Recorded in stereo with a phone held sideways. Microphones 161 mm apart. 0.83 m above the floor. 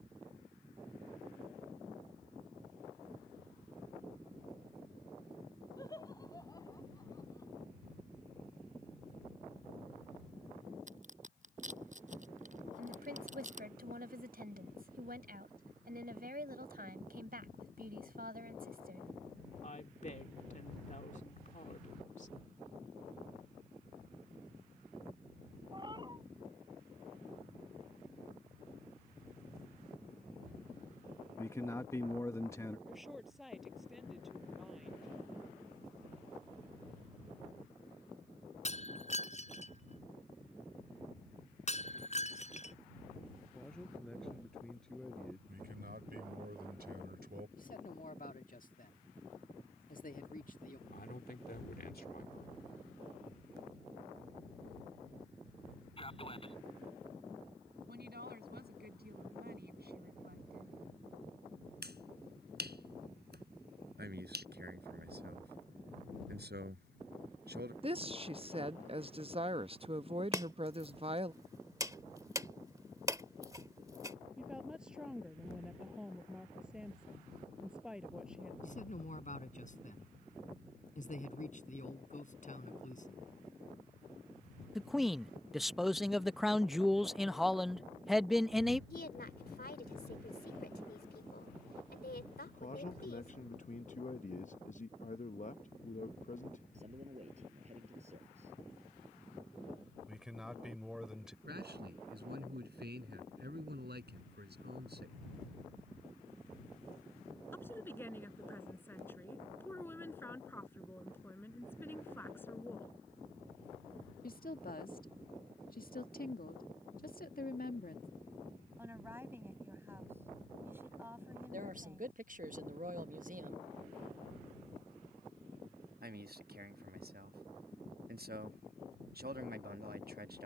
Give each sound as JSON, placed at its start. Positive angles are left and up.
{"t": 5.8, "sound": "laughter", "side_deg": 25}
{"t": 10.9, "sound": "a crack", "side_deg": -50}
{"t": 12.8, "sound": "a woman speaking", "side_deg": -65}
{"t": 19.6, "sound": "a woman speaking", "side_deg": 50}
{"t": 25.7, "sound": "a cat meowing", "side_deg": -25}
{"t": 31.4, "sound": "a man speaking", "side_deg": 20}
{"t": 32.9, "sound": "a woman speaking", "side_deg": 0}
{"t": 38.6, "sound": "breaking glass", "side_deg": 45}
{"t": 43.4, "sound": "a man speaking", "side_deg": 5}
{"t": 45.5, "sound": "a man speaking", "side_deg": -75}
{"t": 47.6, "sound": "a man speaking", "side_deg": 55}
{"t": 50.9, "sound": "a man speaking", "side_deg": 70}
{"t": 56.0, "sound": "a man speaking", "side_deg": 35}
{"t": 57.9, "sound": "a woman speaking", "side_deg": -85}
{"t": 61.8, "sound": "a finger snap", "side_deg": -85}
{"t": 64.0, "sound": "a man speaking", "side_deg": -85}
{"t": 67.8, "sound": "a woman speaking", "side_deg": -35}
{"t": 70.3, "sound": "chopping", "side_deg": -20}
{"t": 74.4, "sound": "a woman speaking", "side_deg": -5}
{"t": 78.6, "sound": "a man speaking", "side_deg": 50}
{"t": 84.8, "sound": "a man speaking", "side_deg": 0}
{"t": 88.9, "sound": "a woman speaking", "side_deg": 75}
{"t": 92.5, "sound": "a man speaking", "side_deg": 50}
{"t": 96.7, "sound": "a man speaking", "side_deg": -45}
{"t": 100.1, "sound": "a man speaking", "side_deg": -5}
{"t": 101.5, "sound": "a man speaking", "side_deg": -85}
{"t": 107.5, "sound": "a woman speaking", "side_deg": 15}
{"t": 114.2, "sound": "a woman speaking", "side_deg": 65}
{"t": 118.8, "sound": "a woman speaking", "side_deg": -15}
{"t": 121.5, "sound": "a man speaking", "side_deg": -55}
{"t": 126.0, "sound": "a man speaking", "side_deg": -70}